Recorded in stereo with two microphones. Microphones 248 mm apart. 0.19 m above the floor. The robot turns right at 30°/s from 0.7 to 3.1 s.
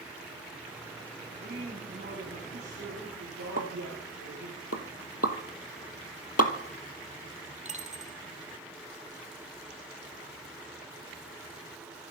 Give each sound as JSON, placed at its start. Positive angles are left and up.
{"t": 1.4, "sound": "a man speaking", "azimuth_deg": -145, "distance_m": 5.5}
{"t": 3.6, "sound": "a pop", "side_deg": 75, "distance_m": 1.4}
{"t": 7.7, "sound": "a dropped coin", "side_deg": -30, "distance_m": 1.2}